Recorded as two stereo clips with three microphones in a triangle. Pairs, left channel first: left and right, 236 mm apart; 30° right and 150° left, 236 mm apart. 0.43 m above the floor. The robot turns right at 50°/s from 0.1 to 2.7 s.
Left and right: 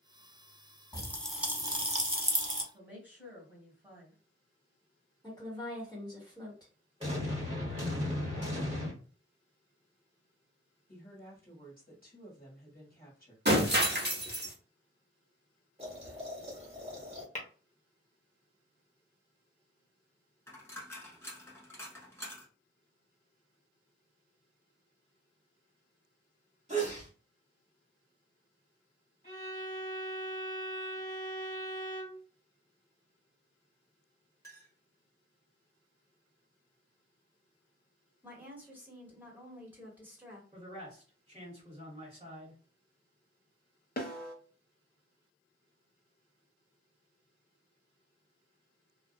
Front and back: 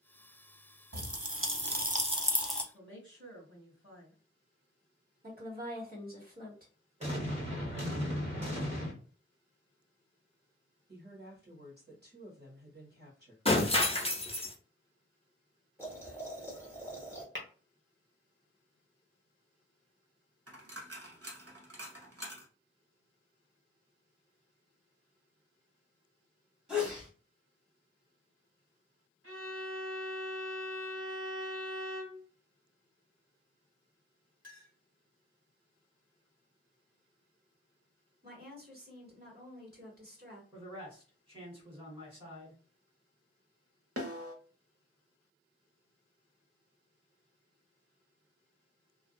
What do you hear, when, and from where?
0.9 s a pop: 160° left, 0.6 m; by 2.6 s 115° right, 0.6 m
2.7 s a woman speaking: 170° right, 1.6 m
5.2 s a woman speaking: 150° left, 1.4 m
7.0 s an explosion: 150° right, 1.7 m
10.9 s a woman speaking: 125° left, 1.4 m
13.4 s breaking glass: 85° right, 0.7 m
15.8 s boiling: 135° right, 1.2 m
17.4 s tapping: 140° left, 0.8 m
20.5 s a dropped coin: 170° left, 0.8 m
26.7 s a sneeze: 125° right, 1.6 m
29.2 s a violin: 145° left, 1.7 m
34.4 s a clink: 165° left, 1.3 m
38.2 s a woman speaking: 170° right, 1.5 m
40.5 s a man speaking: 145° right, 1.7 m
44.0 s a snare drum: 135° left, 0.6 m